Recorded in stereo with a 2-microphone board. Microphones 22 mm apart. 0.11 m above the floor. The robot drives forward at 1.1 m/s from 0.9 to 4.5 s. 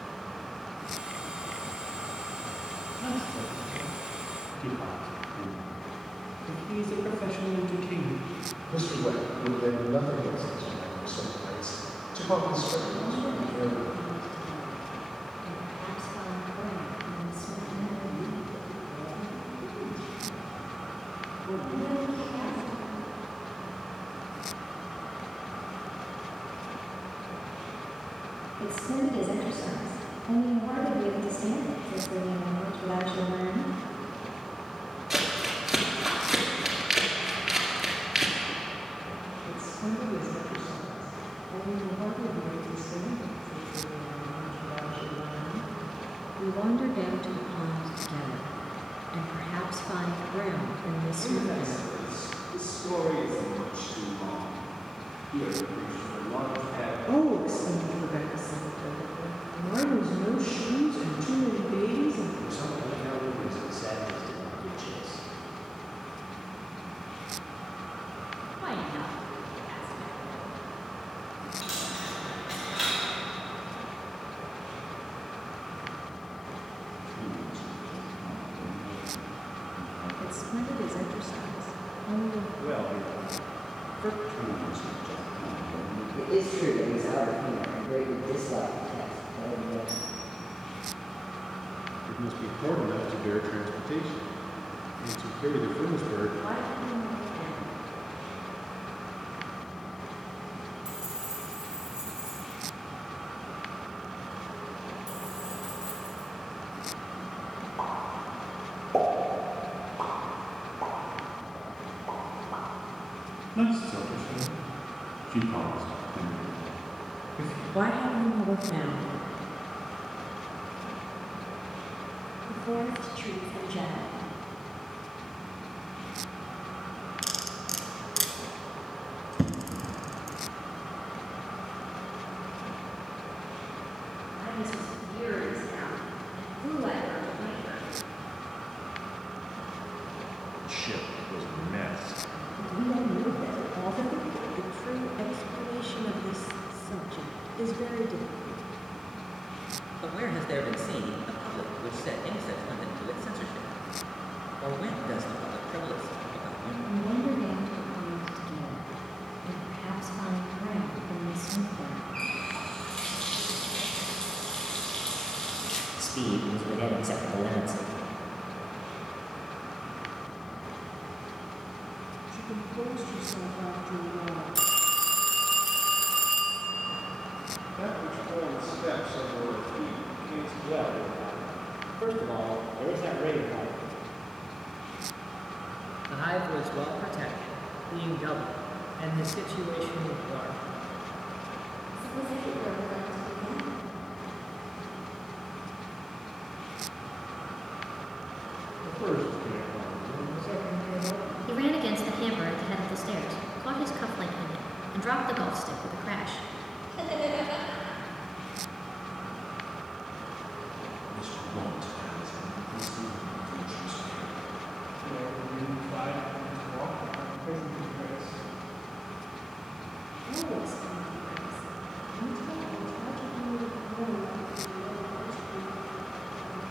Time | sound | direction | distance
3.0 | a man speaking | 40° left (ahead or behind) | 2.5 m
8.7 | a man speaking | 70° left (ahead or behind) | 4 m
12.8 | a woman speaking | 30° left (ahead or behind) | 4.5 m
17.5 | a man speaking | 70° left (ahead or behind) | 4 m
21.6 | a woman speaking | 25° right (ahead or behind) | 4 m
28.6 | a woman speaking | 60° left (ahead or behind) | 3.5 m
35.1 | crumpling | 20° right (ahead or behind) | 2 m
39.5 | a woman speaking | 40° left (ahead or behind) | 3.5 m
46.4 | a woman speaking | 30° left (ahead or behind) | 1.4 m
51.2 | a man speaking | 70° left (ahead or behind) | 4 m
57.1 | a woman speaking | 45° left (ahead or behind) | 1.5 m
62.4 | a man speaking | 5° right (ahead or behind) | 4.5 m
68.6 | a woman speaking | centre (ahead or behind) | 1.6 m
71.6 | a dropped coin | centre (ahead or behind) | 4 m
77.0 | a man speaking | 20° left (ahead or behind) | 3.5 m
80.2 | a woman speaking | 30° right (ahead or behind) | 1.4 m
82.6 | a man speaking | 20° right (ahead or behind) | 1.3 m
84.2 | a man speaking | 15° right (ahead or behind) | 2.5 m
86.1 | a man speaking | 40° left (ahead or behind) | 3.5 m
89.9 | a squeak | 25° right (ahead or behind) | 4.5 m
92.1 | a man speaking | 10° left (ahead or behind) | 1.3 m
96.4 | a woman speaking | 35° left (ahead or behind) | 3.5 m
100.8 | keys jangling | 25° right (ahead or behind) | 3.5 m
107.8 | a pop | 15° right (ahead or behind) | 3 m
113.5 | a man speaking | 25° left (ahead or behind) | 2.5 m
117.7 | a woman speaking | centre (ahead or behind) | 1.3 m
122.5 | a woman speaking | 35° left (ahead or behind) | 2.5 m
127.2 | cutlery clinking | 15° left (ahead or behind) | 0.6 m
129.4 | an explosion | 5° right (ahead or behind) | 1.0 m
134.4 | a woman speaking | 25° right (ahead or behind) | 2.5 m
140.6 | a man speaking | 35° right (ahead or behind) | 1.3 m
142.6 | a man speaking | 55° left (ahead or behind) | 1.8 m
144.6 | a woman speaking | 5° left (ahead or behind) | 1.2 m
150.0 | a man speaking | 25° left (ahead or behind) | 1.4 m
156.9 | a woman speaking | 5° right (ahead or behind) | 1.8 m
162.1 | a running tap | 40° left (ahead or behind) | 1.9 m
165.9 | a man speaking | 10° left (ahead or behind) | 2.5 m
172.3 | a woman speaking | 30° right (ahead or behind) | 1.4 m
174.6 | a phone ringing | 15° left (ahead or behind) | 1.3 m
177.6 | a man speaking | 5° left (ahead or behind) | 3 m
180.6 | a man speaking | 60° right (ahead or behind) | 2.5 m
186.1 | a man speaking | 5° right (ahead or behind) | 1.1 m
191.9 | a woman speaking | 10° right (ahead or behind) | 4.5 m
198.8 | a man speaking | 40° left (ahead or behind) | 2.5 m
201.5 | a woman speaking | 5° right (ahead or behind) | 1.3 m
206.9 | laughter | 55° right (ahead or behind) | 3 m
211.1 | a man speaking | 35° right (ahead or behind) | 4 m
215.0 | a woman speaking | 35° right (ahead or behind) | 3.5 m
220.3 | a woman speaking | centre (ahead or behind) | 1.4 m
222.1 | a woman speaking | 40° left (ahead or behind) | 2.5 m